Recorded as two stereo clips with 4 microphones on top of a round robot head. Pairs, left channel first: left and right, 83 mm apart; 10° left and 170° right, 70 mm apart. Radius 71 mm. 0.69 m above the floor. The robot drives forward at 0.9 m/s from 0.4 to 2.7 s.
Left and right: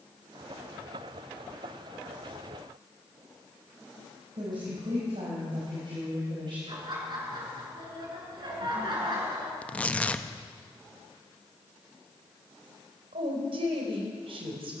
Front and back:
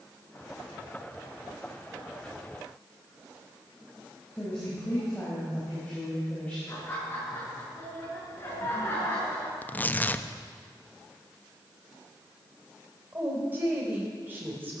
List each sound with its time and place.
4.3 s a woman speaking: 65° right, 4.5 m
6.7 s laughter: 60° right, 7.5 m
9.6 s tearing paper: 35° left, 0.9 m
13.1 s a woman speaking: 100° right, 4 m